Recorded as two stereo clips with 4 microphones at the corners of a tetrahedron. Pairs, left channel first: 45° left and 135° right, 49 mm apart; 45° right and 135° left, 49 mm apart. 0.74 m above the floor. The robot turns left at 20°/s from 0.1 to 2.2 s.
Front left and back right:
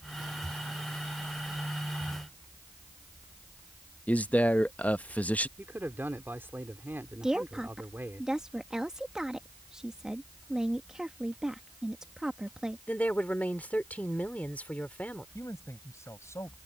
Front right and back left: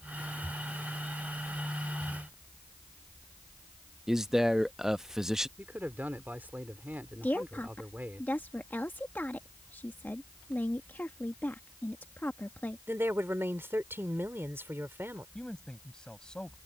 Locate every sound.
4.1 s a man speaking: 65° left
5.6 s a man speaking: straight behind
7.2 s a woman speaking: 65° right
12.9 s a woman speaking: 105° left
15.3 s a man speaking: 30° left